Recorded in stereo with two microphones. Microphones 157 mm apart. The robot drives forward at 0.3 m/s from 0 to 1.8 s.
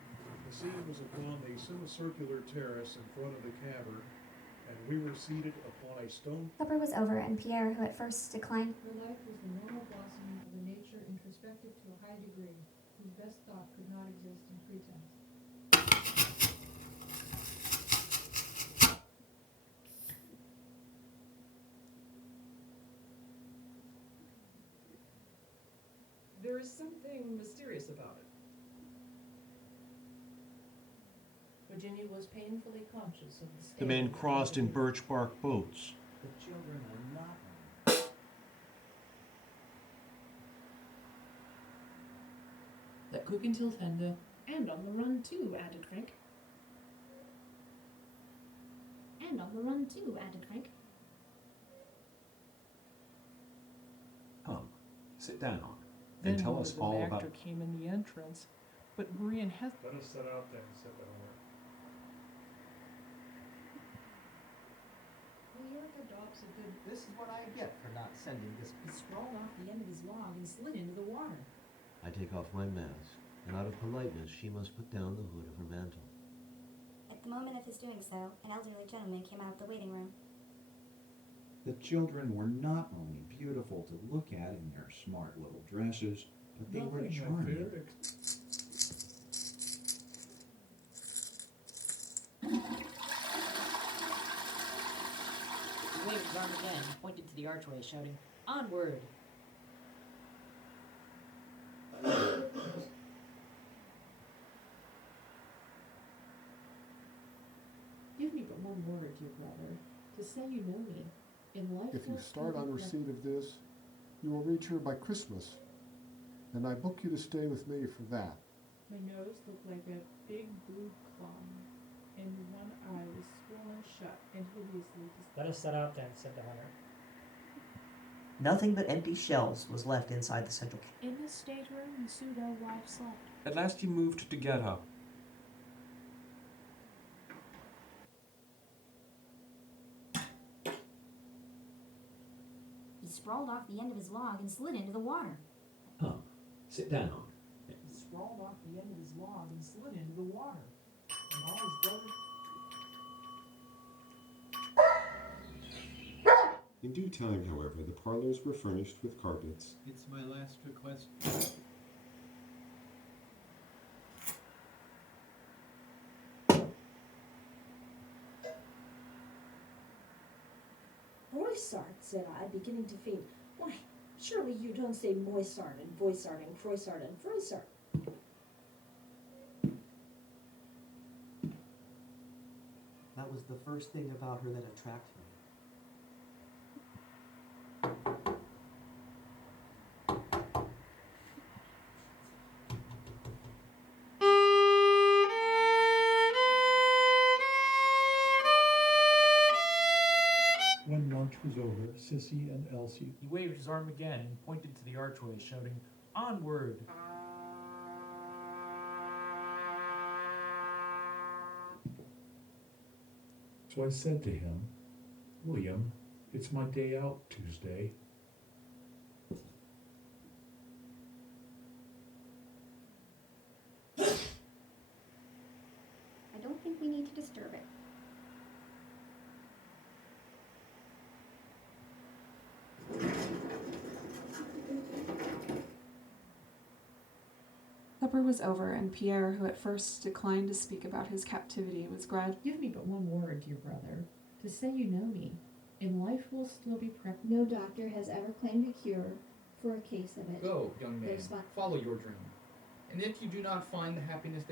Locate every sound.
0.4 s a man speaking: 60° right (ahead or behind), 3 m; by 6.5 s 65° right (ahead or behind), 3 m
6.6 s a woman speaking: 20° left (ahead or behind), 1.2 m
8.8 s a woman speaking: 60° right (ahead or behind), 3.5 m
15.7 s chopping: 60° left (ahead or behind), 1.0 m
19.9 s a whoosh: 30° left (ahead or behind), 2.5 m
26.3 s a woman speaking: 70° right (ahead or behind), 3.5 m
31.7 s a woman speaking: 70° right (ahead or behind), 3.5 m
33.8 s a man speaking: 5° right (ahead or behind), 1.0 m
36.2 s a man speaking: 70° right (ahead or behind), 5 m
37.9 s a snare drum: 15° right (ahead or behind), 0.9 m
43.1 s a woman speaking: 50° right (ahead or behind), 2.5 m
44.5 s a woman speaking: 55° left (ahead or behind), 1.9 m
49.2 s a woman speaking: 40° right (ahead or behind), 2 m
54.5 s a man speaking: 20° right (ahead or behind), 1.0 m
56.2 s a woman speaking: centre (ahead or behind), 1.0 m
59.8 s a man speaking: 70° right (ahead or behind), 3.5 m
65.5 s a woman speaking: 60° right (ahead or behind), 3.5 m
66.8 s a man speaking: 25° left (ahead or behind), 1.0 m
68.8 s a woman speaking: 60° right (ahead or behind), 3 m
72.0 s a man speaking: 10° right (ahead or behind), 1.1 m
77.1 s a woman speaking: 35° right (ahead or behind), 1.4 m
81.7 s a man speaking: 60° right (ahead or behind), 4.5 m
86.7 s a man speaking: 70° right (ahead or behind), 3.5 m
88.0 s a dropped coin: 20° left (ahead or behind), 0.6 m
92.4 s a toilet flushing: 30° right (ahead or behind), 0.9 m
96.0 s a man speaking: 40° right (ahead or behind), 1.3 m
101.9 s a cough: 45° right (ahead or behind), 2 m
108.2 s a woman speaking: 55° right (ahead or behind), 3.5 m
111.9 s a man speaking: 25° right (ahead or behind), 1.0 m
118.9 s a woman speaking: 60° right (ahead or behind), 3.5 m
125.4 s a man speaking: 60° right (ahead or behind), 6 m
128.4 s a man speaking: 20° left (ahead or behind), 1.1 m
131.0 s a woman speaking: 45° right (ahead or behind), 1.3 m
133.4 s a man speaking: 15° right (ahead or behind), 1.2 m
140.1 s tapping: 55° right (ahead or behind), 4 m
143.0 s a woman speaking: 30° left (ahead or behind), 1.8 m
146.0 s a man speaking: 55° right (ahead or behind), 2 m
147.8 s a woman speaking: 75° right (ahead or behind), 4.5 m
151.1 s a doorbell: 55° right (ahead or behind), 4.5 m
154.8 s a dog barking: 85° right, 3 m
156.8 s a man speaking: 50° left (ahead or behind), 2 m
159.8 s a man speaking: 40° right (ahead or behind), 2 m
161.2 s tearing paper: 65° right (ahead or behind), 4 m
166.5 s a thud: 15° right (ahead or behind), 1.7 m
168.4 s a cowbell: 60° right (ahead or behind), 3 m
171.3 s a woman speaking: 70° right (ahead or behind), 5 m
177.9 s footsteps: 40° right (ahead or behind), 1.0 m
183.2 s a man speaking: 25° left (ahead or behind), 1.8 m
187.8 s knocking: 35° left (ahead or behind), 0.9 m
194.2 s a violin: 5° right (ahead or behind), 0.7 m
200.8 s a man speaking: 65° right (ahead or behind), 3.5 m
203.2 s a man speaking: 15° left (ahead or behind), 1.4 m
206.9 s a trumpet: 85° right, 5 m
211.8 s footsteps: 60° right (ahead or behind), 3 m
213.7 s a man speaking: 65° right (ahead or behind), 4 m
219.3 s writing: 40° right (ahead or behind), 2 m
224.0 s a sneeze: 55° right (ahead or behind), 3 m
226.3 s a woman speaking: 40° right (ahead or behind), 1.4 m
232.8 s a sliding door: 65° right (ahead or behind), 1.9 m
238.0 s a woman speaking: 30° right (ahead or behind), 1.4 m
242.4 s a woman speaking: 60° right (ahead or behind), 3 m
247.2 s a woman speaking: 55° right (ahead or behind), 4 m
250.4 s a man speaking: 65° right (ahead or behind), 2.5 m